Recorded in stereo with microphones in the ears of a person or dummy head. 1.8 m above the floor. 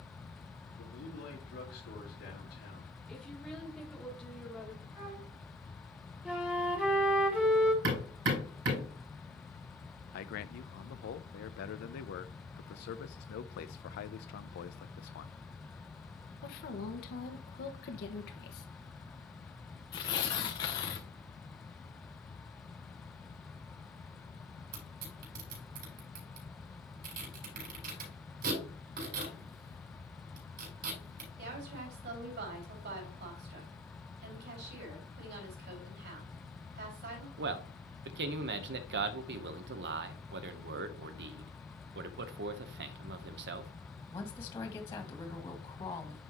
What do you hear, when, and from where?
0.7 s a man speaking: 65° left (ahead or behind), 4.5 m
3.1 s a woman speaking: centre (ahead or behind), 1.9 m
4.9 s a flute: 20° right (ahead or behind), 1.5 m
6.2 s a flute: 10° right (ahead or behind), 1.2 m
7.8 s hammering: 75° right (ahead or behind), 5 m
10.1 s a man speaking: 55° left (ahead or behind), 0.5 m
16.4 s a woman speaking: 65° left (ahead or behind), 1.5 m
19.9 s tearing paper: 25° left (ahead or behind), 0.8 m
24.7 s tearing paper: 55° right (ahead or behind), 5 m
31.4 s a woman speaking: 60° right (ahead or behind), 4.5 m
37.4 s a man speaking: 65° right (ahead or behind), 0.9 m
44.1 s a woman speaking: 35° left (ahead or behind), 1.6 m